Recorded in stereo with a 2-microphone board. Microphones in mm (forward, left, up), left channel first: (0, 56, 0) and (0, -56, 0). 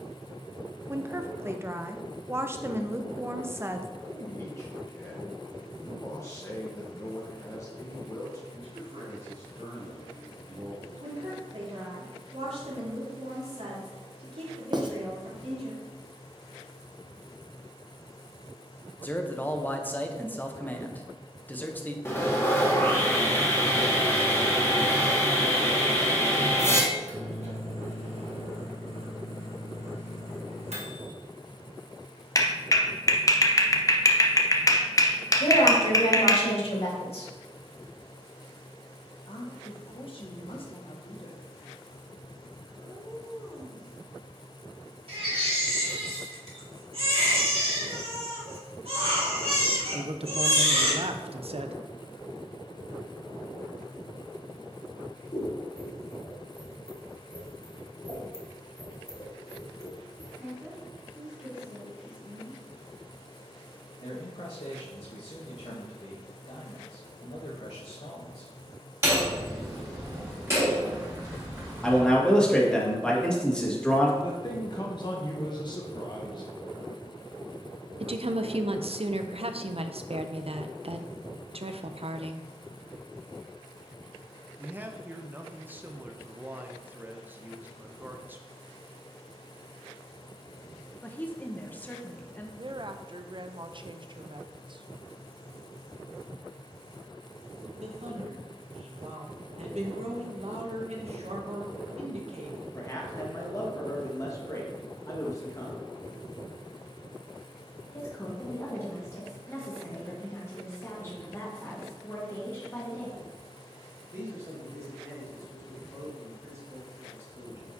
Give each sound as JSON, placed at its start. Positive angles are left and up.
{"t": 0.9, "sound": "a woman speaking", "side_deg": -20, "distance_m": 0.7}
{"t": 4.0, "sound": "a man speaking", "side_deg": 25, "distance_m": 1.1}
{"t": 8.5, "sound": "a man speaking", "side_deg": -75, "distance_m": 2.5}
{"t": 11.0, "sound": "a woman speaking", "side_deg": -70, "distance_m": 3.0}
{"t": 14.7, "sound": "writing", "side_deg": -40, "distance_m": 0.8}
{"t": 19.0, "sound": "a man speaking", "side_deg": 15, "distance_m": 0.8}
{"t": 22.1, "sound": "sawing", "side_deg": 25, "distance_m": 1.7}
{"t": 26.9, "sound": "a microwave", "side_deg": -80, "distance_m": 1.6}
{"t": 32.4, "sound": "a clap", "side_deg": 30, "distance_m": 0.7}
{"t": 35.4, "sound": "a woman speaking", "side_deg": 55, "distance_m": 2.0}
{"t": 39.3, "sound": "a woman speaking", "side_deg": 50, "distance_m": 1.5}
{"t": 42.8, "sound": "a cat meowing", "side_deg": 10, "distance_m": 2.0}
{"t": 45.1, "sound": "a baby crying", "side_deg": -60, "distance_m": 1.9}
{"t": 49.9, "sound": "a man speaking", "side_deg": -60, "distance_m": 0.5}
{"t": 55.3, "sound": "scissors", "side_deg": 35, "distance_m": 1.0}
{"t": 60.4, "sound": "a woman speaking", "side_deg": -15, "distance_m": 3.0}
{"t": 64.0, "sound": "a man speaking", "side_deg": 70, "distance_m": 1.3}
{"t": 69.0, "sound": "hammering", "side_deg": -25, "distance_m": 3.0}
{"t": 71.8, "sound": "a man speaking", "side_deg": 10, "distance_m": 1.6}
{"t": 74.2, "sound": "a man speaking", "side_deg": 40, "distance_m": 0.9}
{"t": 78.0, "sound": "a woman speaking", "side_deg": -60, "distance_m": 0.5}
{"t": 84.6, "sound": "a man speaking", "side_deg": -15, "distance_m": 0.6}
{"t": 91.0, "sound": "a woman speaking", "side_deg": 15, "distance_m": 0.7}
{"t": 92.6, "sound": "a woman speaking", "side_deg": -45, "distance_m": 0.5}
{"t": 97.8, "sound": "a man speaking", "side_deg": -70, "distance_m": 1.3}
{"t": 102.7, "sound": "a man speaking", "side_deg": 30, "distance_m": 1.6}
{"t": 107.9, "sound": "a woman speaking", "side_deg": 25, "distance_m": 1.6}
{"t": 114.1, "sound": "a man speaking", "side_deg": -25, "distance_m": 1.9}